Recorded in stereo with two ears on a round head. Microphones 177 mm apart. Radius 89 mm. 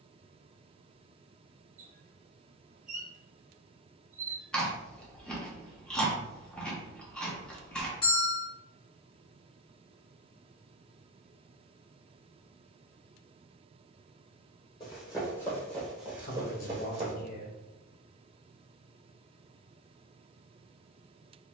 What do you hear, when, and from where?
1.8 s a squeak: 40° right (ahead or behind), 0.6 m
4.5 s chewing: 5° left (ahead or behind), 1.0 m
8.0 s a bell: 25° left (ahead or behind), 2.0 m
14.8 s running footsteps: 25° left (ahead or behind), 2.0 m; by 17.1 s 35° right (ahead or behind), 1.5 m
16.2 s a man speaking: 50° left (ahead or behind), 1.0 m